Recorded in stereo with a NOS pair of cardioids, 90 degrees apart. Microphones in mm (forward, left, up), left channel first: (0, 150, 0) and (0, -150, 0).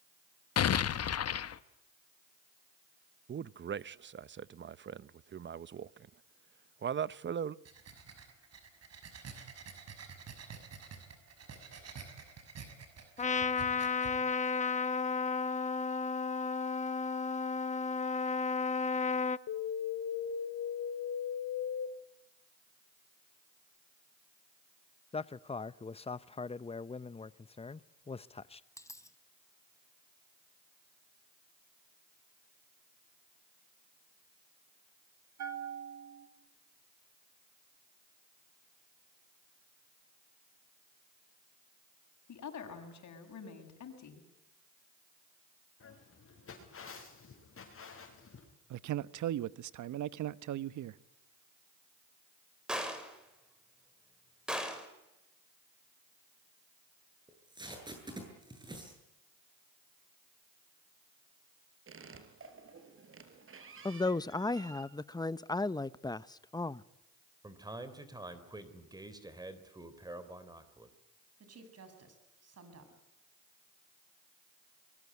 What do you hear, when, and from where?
0.6 s an explosion: 50° left, 1.1 m
3.3 s a man speaking: 35° right, 0.8 m
7.7 s breathing: 50° right, 6.5 m
13.2 s a trumpet: 20° left, 0.9 m
19.5 s an alarm: 60° left, 3 m
25.1 s a man speaking: 20° left, 0.6 m
28.8 s a dropped coin: 10° left, 2 m
35.4 s a bell: 60° right, 4 m
42.3 s a woman speaking: 60° left, 7 m
45.8 s footsteps: 40° left, 7 m
48.7 s a man speaking: 65° right, 1.0 m
52.7 s a gunshot: 5° right, 5.5 m
57.3 s tape being pulled: 15° right, 9 m
61.9 s a squeak: 40° right, 4 m
63.9 s a woman speaking: 15° left, 0.7 m
67.4 s a man speaking: 10° right, 4 m
71.4 s a woman speaking: 50° right, 8 m